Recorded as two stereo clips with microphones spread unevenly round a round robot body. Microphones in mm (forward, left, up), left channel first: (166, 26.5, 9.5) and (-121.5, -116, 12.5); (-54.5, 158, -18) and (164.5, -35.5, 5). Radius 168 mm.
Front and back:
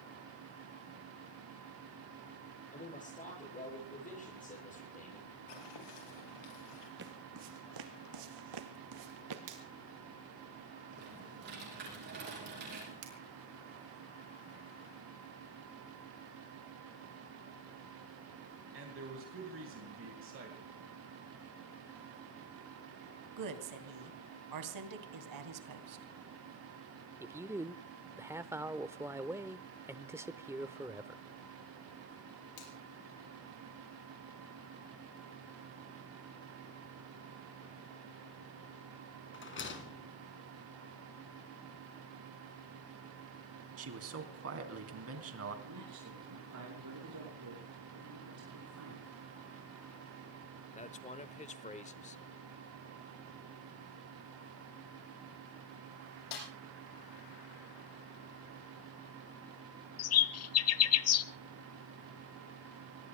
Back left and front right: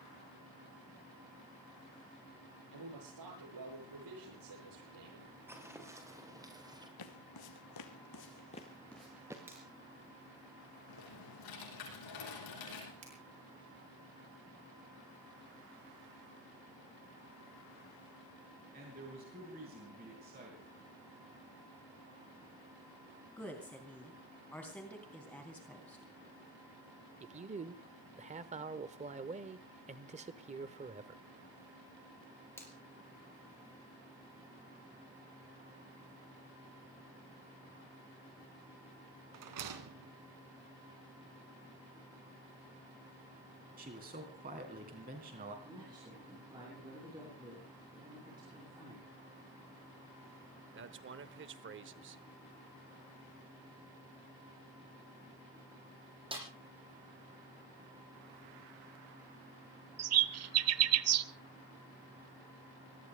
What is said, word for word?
We must stock it well with provisions, said Mister King. And there was good reason to be excited. Good, said he. Our syndic is at his post. If you do, the half hour will fly away and disappear forever. She was so quietly conventional. That's one of his phrases.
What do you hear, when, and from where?
2.7 s a man speaking: 40° right, 9.5 m
5.5 s footsteps: 40° left, 6.5 m; by 6.9 s 35° left, 5.5 m
7.0 s footsteps: 145° left, 2 m; by 9.4 s 120° right, 2.5 m
9.5 s a finger snap: 125° right, 4.5 m
10.9 s typing on a keyboard: 145° left, 7 m
13.0 s a finger snap: 110° right, 5.5 m
18.7 s a man speaking: 105° right, 3.5 m
23.4 s a woman speaking: 135° right, 3 m
27.2 s a man speaking: 80° right, 0.8 m
32.6 s a finger snap: 55° left, 7 m
39.3 s a rattle: 25° right, 2.5 m
43.8 s a man speaking: 110° right, 3 m
45.6 s a man speaking: 120° right, 6.5 m
50.8 s a man speaking: 25° right, 1.1 m
56.3 s a snare drum: 30° left, 9.5 m
60.0 s a bird: 10° right, 0.8 m